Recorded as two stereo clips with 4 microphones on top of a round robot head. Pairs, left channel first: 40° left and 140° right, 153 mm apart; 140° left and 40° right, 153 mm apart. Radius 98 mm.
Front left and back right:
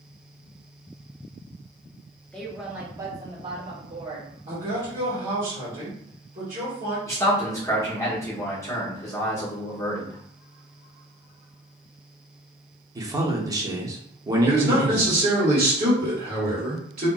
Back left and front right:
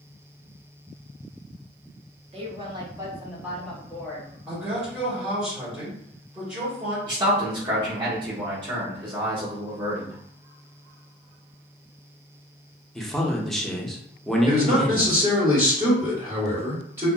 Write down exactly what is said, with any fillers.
They run like butts on the bottom of a board. I'm going to go house hunting, but you'll find... He stopped in his crouching attitude when I turned, his eyes a little averted. He followed the chaise. When it's not necessarily stupid, however, to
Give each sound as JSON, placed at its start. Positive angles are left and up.
{"t": 2.3, "sound": "a woman speaking", "azimuth_deg": -45, "distance_m": 1.2}
{"t": 4.5, "sound": "a man speaking", "azimuth_deg": -120, "distance_m": 1.5}
{"t": 7.1, "sound": "a man speaking", "azimuth_deg": -15, "distance_m": 1.1}
{"t": 12.9, "sound": "a man speaking", "azimuth_deg": -135, "distance_m": 0.8}
{"t": 14.4, "sound": "a man speaking", "azimuth_deg": -100, "distance_m": 1.8}